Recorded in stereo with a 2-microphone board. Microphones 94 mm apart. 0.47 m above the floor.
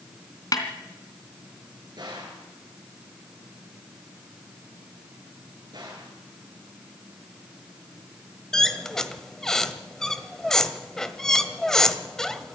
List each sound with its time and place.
0.5 s a snare drum: 40° left (ahead or behind), 3 m
2.0 s a gunshot: 50° right (ahead or behind), 8.5 m
8.5 s a squeak: 5° left (ahead or behind), 1.3 m